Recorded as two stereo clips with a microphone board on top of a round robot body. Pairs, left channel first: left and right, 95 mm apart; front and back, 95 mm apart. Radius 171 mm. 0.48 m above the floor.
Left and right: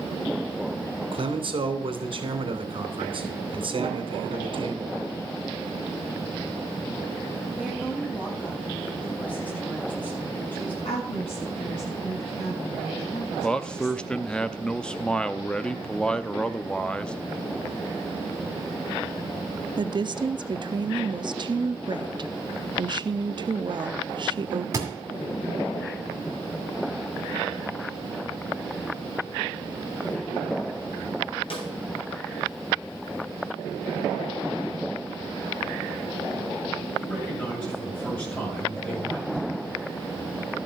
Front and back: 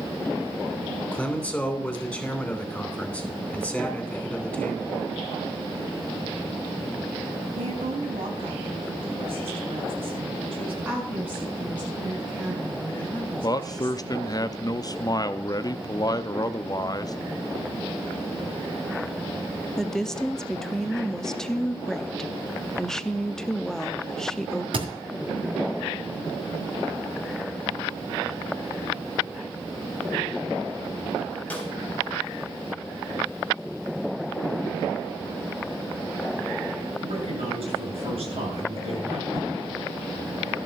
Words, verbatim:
Clemenceau was the chairman of the conference and sat at the head of the table. Daniel, you walk up and the sister says, "Out here, sinners, in your cabin." But Thurston had no smile ready, polite or otherwise. The distance between them was too great, and she knew too well. She opened.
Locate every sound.
1.1 s a man speaking: 75° right, 3 m
7.6 s a woman speaking: 165° left, 4 m
10.8 s a woman speaking: 110° left, 5 m
13.4 s a man speaking: 15° left, 0.9 m
19.8 s a woman speaking: 85° right, 0.9 m
24.7 s a thud: 150° right, 2 m
31.5 s a snare drum: 75° left, 4 m
37.0 s a man speaking: 165° left, 7 m
39.3 s a whoosh: 175° right, 3.5 m